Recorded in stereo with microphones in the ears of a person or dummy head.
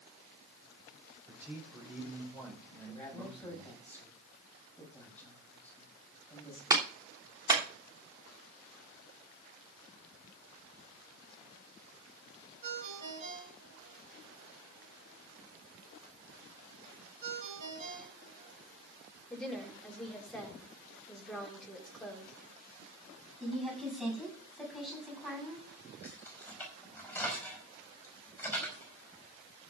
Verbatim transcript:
Her teeth were even white. And I wrote her answer. Goodbye, John. And this. The dinner, as we have said, was drawing to its close. Then you have consented? said Patience inquiringly.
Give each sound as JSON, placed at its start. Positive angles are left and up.
{"t": 1.3, "sound": "a man speaking", "side_deg": -15, "distance_m": 4.0}
{"t": 2.8, "sound": "a man speaking", "side_deg": 15, "distance_m": 6.5}
{"t": 6.7, "sound": "a clap", "side_deg": -15, "distance_m": 3.0}
{"t": 12.6, "sound": "a ringtone", "side_deg": -45, "distance_m": 6.5}
{"t": 19.3, "sound": "a woman speaking", "side_deg": 0, "distance_m": 4.0}
{"t": 23.4, "sound": "a woman speaking", "side_deg": 5, "distance_m": 7.5}
{"t": 26.0, "sound": "keys jangling", "side_deg": 15, "distance_m": 5.0}